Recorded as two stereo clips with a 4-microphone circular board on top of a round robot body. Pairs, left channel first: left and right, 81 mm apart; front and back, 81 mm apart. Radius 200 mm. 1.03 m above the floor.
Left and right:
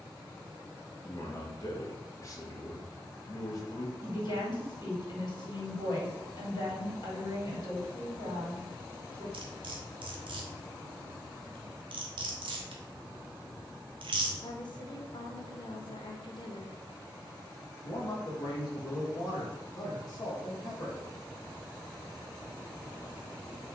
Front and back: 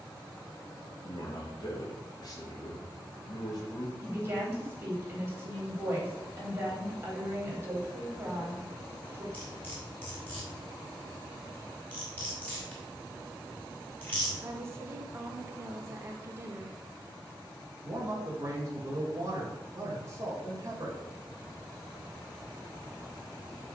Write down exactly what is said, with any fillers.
monastero exterior. He began to speak in a singing voice, and then, uttering a doleful cry, I was sitting on the piazza after dinner. Warm up the brains with a little water, butter, salt, and pepper.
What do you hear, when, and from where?
1.0 s a man speaking: 35° left, 1.6 m
4.0 s a woman speaking: 120° left, 3.5 m
9.3 s cutlery clinking: 75° right, 1.1 m
14.4 s a woman speaking: 120° left, 1.2 m
17.8 s a man speaking: 125° left, 2 m